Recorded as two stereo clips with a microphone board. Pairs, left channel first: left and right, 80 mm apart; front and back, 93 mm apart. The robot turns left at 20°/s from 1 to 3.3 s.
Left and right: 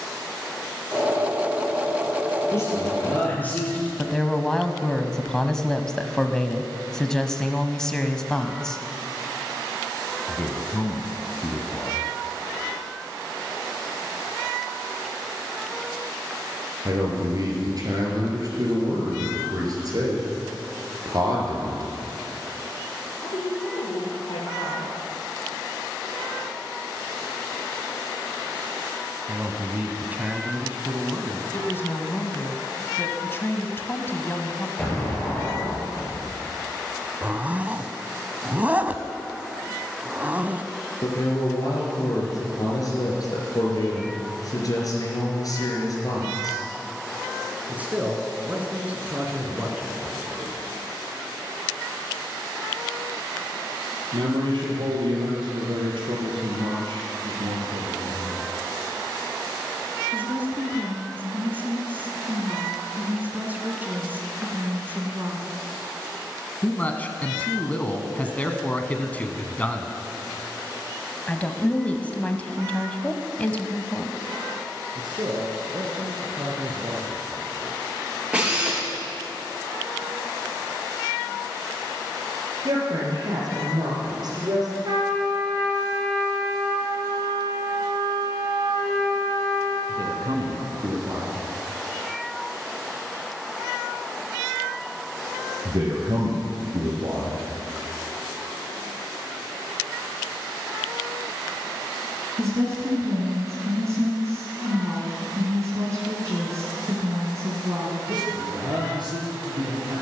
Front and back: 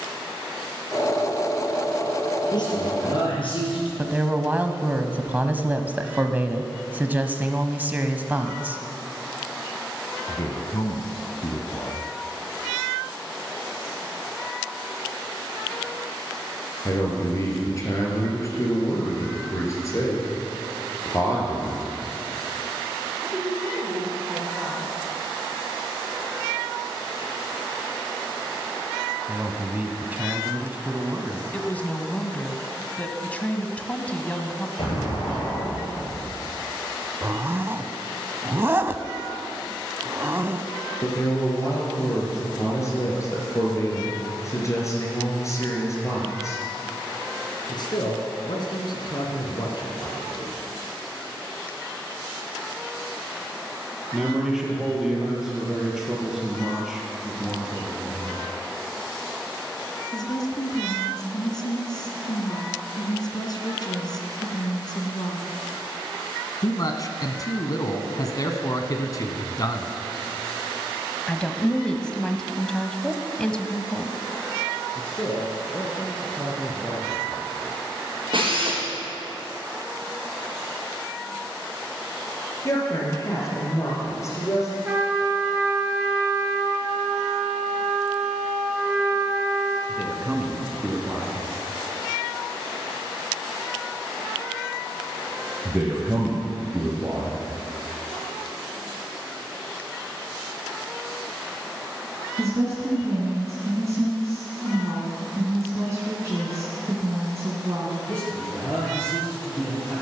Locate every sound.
2.5 s a man speaking: 35° left, 5.5 m; by 3.9 s 20° left, 5.5 m
4.0 s a man speaking: 160° left, 1.0 m
10.3 s a man speaking: 15° left, 1.4 m
16.9 s a man speaking: 55° right, 4 m
23.2 s a woman speaking: 100° left, 5 m
29.3 s a man speaking: 135° right, 1.3 m
31.5 s a woman speaking: 60° left, 1.2 m
34.8 s an explosion: 15° left, 4 m
37.2 s a zipper: 140° right, 0.7 m
41.0 s a man speaking: 55° left, 4 m
47.7 s a man speaking: 20° right, 2.5 m
54.1 s a man speaking: 95° right, 4 m
60.1 s a woman speaking: 25° right, 2 m
66.6 s a man speaking: 25° left, 1.5 m
71.3 s a woman speaking: 60° left, 1.1 m
75.0 s a man speaking: 75° right, 2.5 m
78.3 s a drill: 160° right, 4.5 m
82.7 s a woman speaking: 55° right, 4 m
84.8 s a trumpet: 110° right, 4 m
89.9 s a man speaking: 115° right, 2.5 m
95.7 s a man speaking: 110° right, 3 m
102.4 s a woman speaking: 135° right, 2.5 m
108.1 s a man speaking: 70° right, 5 m